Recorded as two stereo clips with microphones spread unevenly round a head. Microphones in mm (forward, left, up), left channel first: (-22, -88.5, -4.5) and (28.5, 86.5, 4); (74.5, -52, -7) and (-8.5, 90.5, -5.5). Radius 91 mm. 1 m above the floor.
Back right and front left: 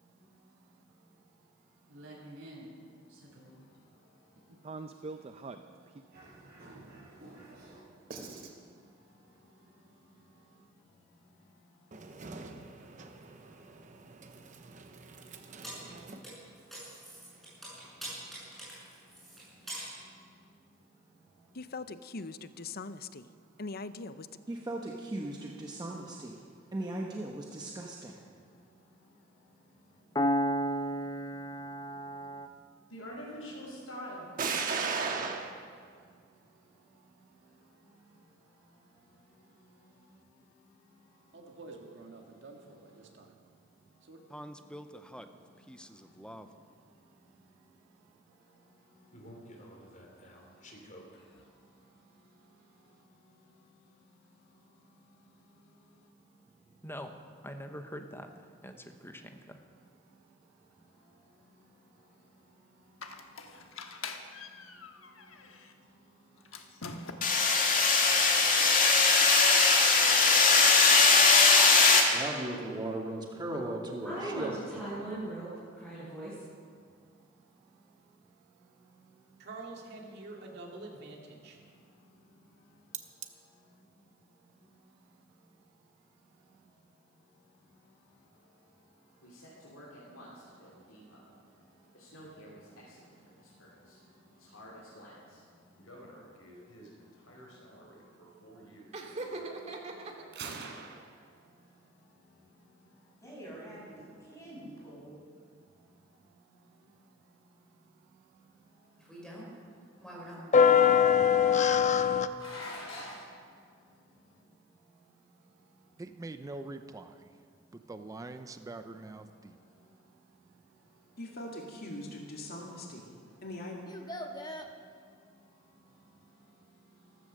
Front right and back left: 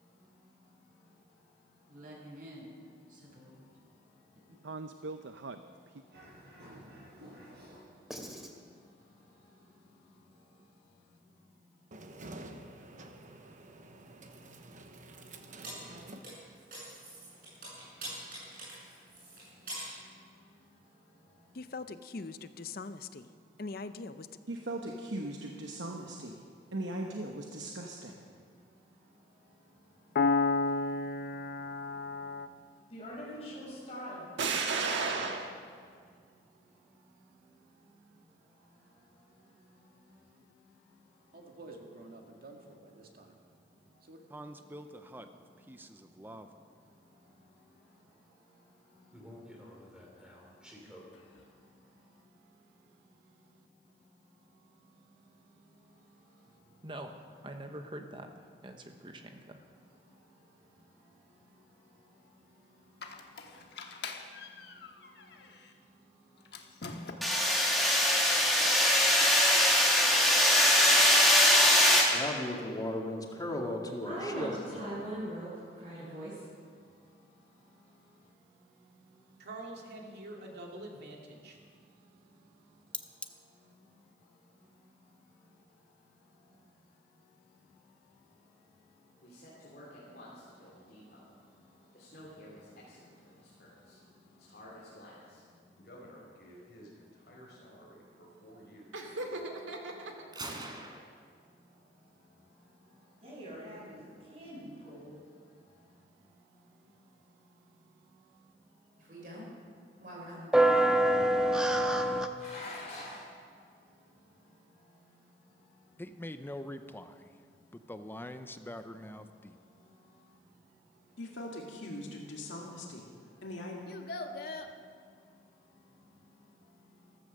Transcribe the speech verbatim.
Let him in, said the Lord. Hans built a hut. He... He felt accused of dishonesty, and the idea was... He felt accused of dishonesty, and the idea was disgusting. The artificial style. All the boys were grown up and done for by this time. So it... Hans built a hut of pieces of lava. We won't get on with that now, Chico. No, I never heard that, answered Grushenka. Now the water runs parallel to our ship. I want Taiwan Road, cried a voice. Charles had here a double advantage. We set to work at once to build a depot. The snow here was excellent for this purpose, as hard as glass. The governor gave his entire salary for four years. They are having a candy pull. If we don't, why we're not... Kate made no reply, but the lines about her mouth deep. You felt accused of dishonesty, and the idea... You built that.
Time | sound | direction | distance
1.9 | a woman speaking | 85° left | 6.5 m
4.6 | a man speaking | 130° left | 0.5 m
6.1 | a bird | 110° left | 5.5 m
8.1 | writing | 35° left | 2.5 m
11.9 | a cupboard door | 105° left | 1.1 m
15.6 | keys jangling | 165° left | 7 m
21.6 | a woman speaking | 85° right | 0.6 m
24.5 | a woman speaking | 145° left | 1.1 m
30.1 | a piano | 35° right | 0.6 m
32.9 | a woman speaking | 120° right | 6.5 m
34.4 | an explosion | 120° left | 1.3 m
41.3 | a man speaking | 95° left | 2 m
44.3 | a man speaking | 175° right | 0.6 m
49.1 | a man speaking | 155° right | 3 m
51.1 | whispering | 80° right | 1.8 m
56.8 | a woman speaking | straight behind | 1.0 m
63.0 | a squeak | 95° right | 1.1 m
67.2 | hammering | 150° right | 1.9 m
72.1 | a man speaking | 5° left | 2.5 m
74.0 | a woman speaking | 170° left | 8 m
79.4 | a man speaking | 105° left | 2.5 m
82.9 | cutlery clinking | 25° left | 1.0 m
89.2 | a man speaking | 100° right | 3 m
95.8 | a man speaking | 95° right | 4.5 m
98.9 | laughter | 130° left | 2.5 m
100.3 | a gunshot | 60° left | 2 m
103.2 | a woman speaking | straight behind | 6 m
109.0 | a woman speaking | 170° left | 5 m
110.5 | a bell | 155° right | 0.6 m
112.4 | dishes clattering | 115° right | 6 m
116.0 | a man speaking | 10° left | 0.7 m
121.2 | a woman speaking | 70° right | 2 m
123.9 | a child speaking | 40° right | 1.2 m